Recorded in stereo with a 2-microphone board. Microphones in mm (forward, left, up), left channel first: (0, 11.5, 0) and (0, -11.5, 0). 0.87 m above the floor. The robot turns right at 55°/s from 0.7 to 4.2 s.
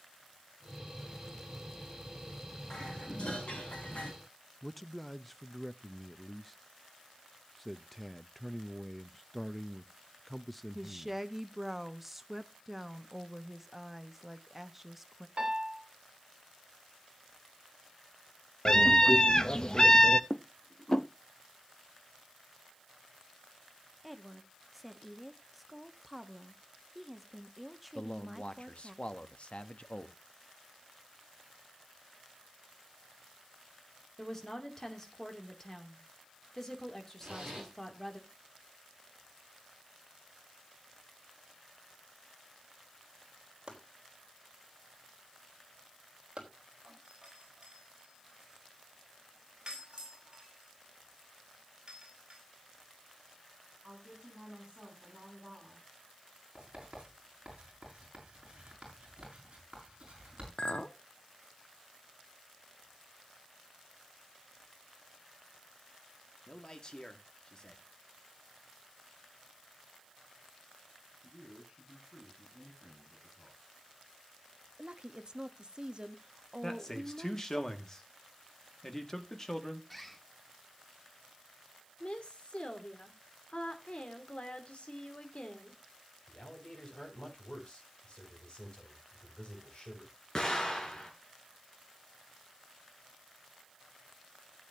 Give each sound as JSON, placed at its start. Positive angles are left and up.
{"t": 2.7, "sound": "dishes clattering", "azimuth_deg": 35, "distance_m": 5.0}
{"t": 4.6, "sound": "a man speaking", "side_deg": 5, "distance_m": 0.6}
{"t": 10.8, "sound": "a woman speaking", "side_deg": -5, "distance_m": 1.0}
{"t": 15.4, "sound": "a piano", "side_deg": -50, "distance_m": 2.0}
{"t": 18.6, "sound": "a scream", "side_deg": 35, "distance_m": 0.8}
{"t": 20.3, "sound": "dishes clattering", "side_deg": 20, "distance_m": 0.7}
{"t": 24.0, "sound": "a woman speaking", "side_deg": 0, "distance_m": 1.1}
{"t": 27.9, "sound": "a man speaking", "side_deg": 65, "distance_m": 1.0}
{"t": 34.2, "sound": "a woman speaking", "side_deg": 15, "distance_m": 2.5}
{"t": 37.2, "sound": "a zipper", "side_deg": -45, "distance_m": 9.0}
{"t": 43.7, "sound": "chopping", "side_deg": -55, "distance_m": 4.0}
{"t": 46.9, "sound": "a doorbell", "side_deg": -45, "distance_m": 7.0}
{"t": 53.8, "sound": "a woman speaking", "side_deg": -45, "distance_m": 7.5}
{"t": 56.5, "sound": "writing", "side_deg": -50, "distance_m": 6.0}
{"t": 60.6, "sound": "a clink", "side_deg": 70, "distance_m": 0.8}
{"t": 66.5, "sound": "a man speaking", "side_deg": 30, "distance_m": 1.8}
{"t": 71.2, "sound": "a man speaking", "side_deg": -30, "distance_m": 5.5}
{"t": 74.8, "sound": "a woman speaking", "side_deg": -50, "distance_m": 1.0}
{"t": 76.6, "sound": "a man speaking", "side_deg": 20, "distance_m": 1.8}
{"t": 79.9, "sound": "a bird", "side_deg": 0, "distance_m": 1.1}
{"t": 82.0, "sound": "a woman speaking", "side_deg": 55, "distance_m": 2.5}
{"t": 86.3, "sound": "a man speaking", "side_deg": 40, "distance_m": 6.0}
{"t": 90.3, "sound": "an explosion", "side_deg": 30, "distance_m": 4.5}